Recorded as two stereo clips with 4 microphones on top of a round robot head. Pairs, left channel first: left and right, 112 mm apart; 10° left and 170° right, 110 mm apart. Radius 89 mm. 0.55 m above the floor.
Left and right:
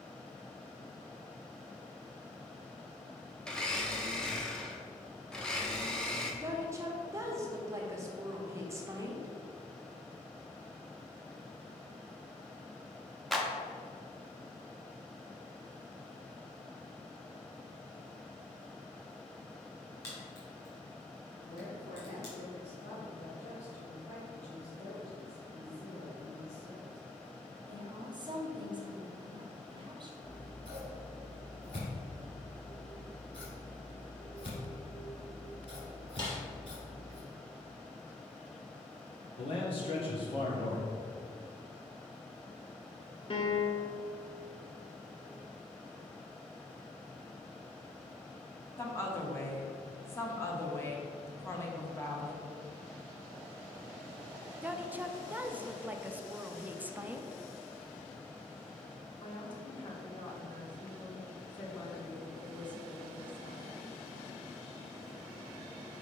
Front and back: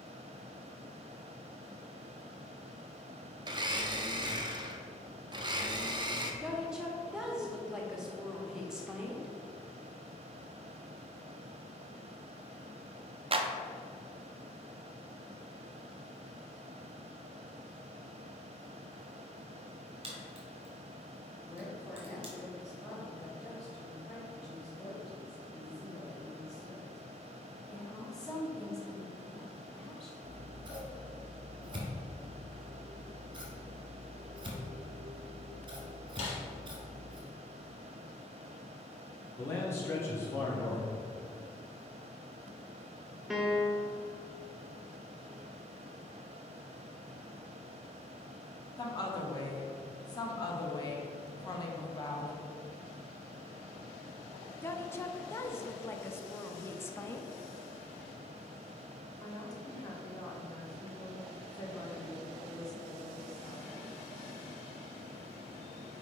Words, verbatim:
Daddy Chuck does look like a squirrel, he explained. The land stretches far north. Some other way, some other way, Carlingo vowed. Daddy Chuck does look like a squirrel, he explained. I'm not too happy not to people said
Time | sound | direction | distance
3.4 | a blender | 170° left | 0.8 m
6.4 | a woman speaking | 95° right | 1.2 m
13.3 | a clap | straight behind | 0.7 m
20.0 | a crack | 160° left | 2.5 m
21.4 | a woman speaking | 105° left | 2.5 m
27.7 | a woman speaking | 75° right | 1.4 m
30.2 | scissors | 145° left | 1.7 m
36.2 | a snare drum | 40° left | 2.5 m
39.4 | a man speaking | 75° left | 1.6 m
43.3 | a piano | 105° left | 1.1 m
48.8 | a woman speaking | 35° left | 1.5 m
54.6 | a woman speaking | 30° right | 0.6 m
59.2 | a woman speaking | 55° left | 1.8 m